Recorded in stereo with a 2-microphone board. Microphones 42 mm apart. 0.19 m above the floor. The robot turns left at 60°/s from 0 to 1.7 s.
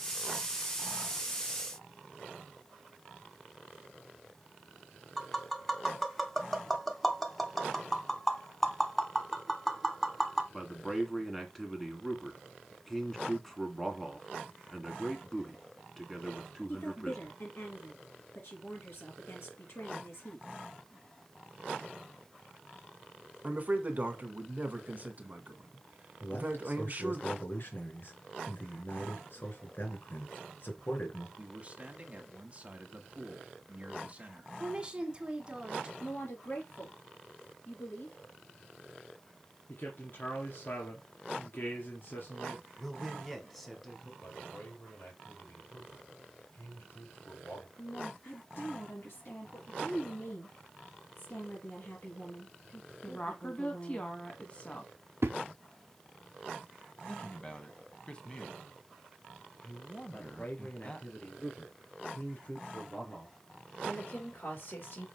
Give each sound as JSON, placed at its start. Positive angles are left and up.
{"t": 5.2, "sound": "tapping", "side_deg": 5, "distance_m": 1.0}
{"t": 10.5, "sound": "a man speaking", "side_deg": 10, "distance_m": 1.7}
{"t": 16.7, "sound": "a woman speaking", "side_deg": 75, "distance_m": 4.5}
{"t": 23.4, "sound": "a man speaking", "side_deg": -35, "distance_m": 1.3}
{"t": 26.2, "sound": "a man speaking", "side_deg": 55, "distance_m": 2.5}
{"t": 31.4, "sound": "a man speaking", "side_deg": -30, "distance_m": 1.3}
{"t": 34.6, "sound": "a woman speaking", "side_deg": -20, "distance_m": 1.2}
{"t": 36.0, "sound": "a woman speaking", "side_deg": 65, "distance_m": 3.5}
{"t": 39.7, "sound": "a man speaking", "side_deg": 55, "distance_m": 2.0}
{"t": 42.8, "sound": "a man speaking", "side_deg": 5, "distance_m": 1.5}
{"t": 44.2, "sound": "a man speaking", "side_deg": 70, "distance_m": 5.0}
{"t": 47.8, "sound": "a woman speaking", "side_deg": 65, "distance_m": 4.0}
{"t": 53.0, "sound": "a woman speaking", "side_deg": 30, "distance_m": 1.3}
{"t": 55.2, "sound": "a thud", "side_deg": -80, "distance_m": 0.9}
{"t": 57.1, "sound": "a man speaking", "side_deg": 25, "distance_m": 1.0}
{"t": 60.1, "sound": "a man speaking", "side_deg": 40, "distance_m": 3.0}
{"t": 63.8, "sound": "a woman speaking", "side_deg": 60, "distance_m": 3.5}